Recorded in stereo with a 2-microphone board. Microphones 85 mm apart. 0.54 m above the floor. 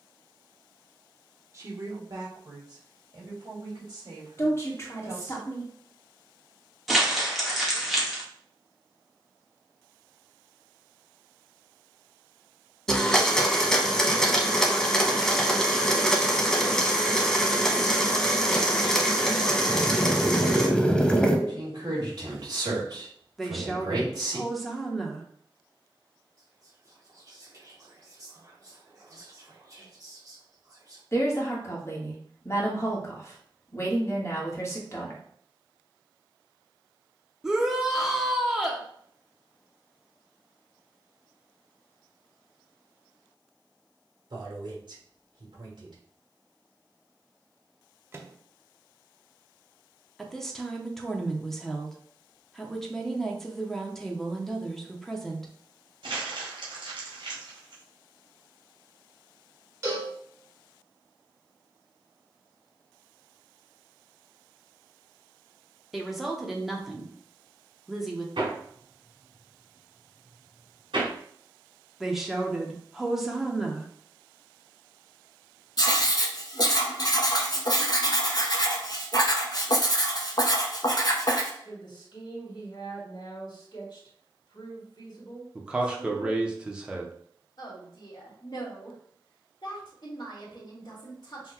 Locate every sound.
1.5 s a woman speaking: 35° right (ahead or behind), 1.0 m; by 5.4 s 55° right (ahead or behind), 3.5 m
4.4 s a woman speaking: 35° left (ahead or behind), 1.2 m
6.9 s crumpling: centre (ahead or behind), 1.2 m
12.9 s a blender: 5° left (ahead or behind), 0.7 m
19.7 s boiling: 10° left (ahead or behind), 0.5 m
21.5 s a man speaking: 55° right (ahead or behind), 2.5 m
23.4 s a woman speaking: centre (ahead or behind), 0.8 m
26.4 s whispering: 40° right (ahead or behind), 0.9 m
31.1 s a woman speaking: 35° left (ahead or behind), 1.2 m
37.4 s a shout: 5° right (ahead or behind), 0.6 m
44.3 s a man speaking: 60° right (ahead or behind), 1.3 m
48.1 s a microwave: 25° right (ahead or behind), 0.6 m
50.2 s a woman speaking: 5° left (ahead or behind), 0.7 m
56.0 s crumpling: 75° right (ahead or behind), 1.5 m
59.8 s a cowbell: 30° right (ahead or behind), 2 m
65.9 s a woman speaking: centre (ahead or behind), 0.8 m
68.4 s hammering: 80° right, 1.4 m
72.0 s a woman speaking: 5° right (ahead or behind), 0.7 m
75.8 s writing: 50° left (ahead or behind), 0.8 m
81.7 s a woman speaking: 60° left (ahead or behind), 1.9 m
85.5 s a man speaking: 10° right (ahead or behind), 0.7 m
87.6 s a woman speaking: 55° left (ahead or behind), 1.6 m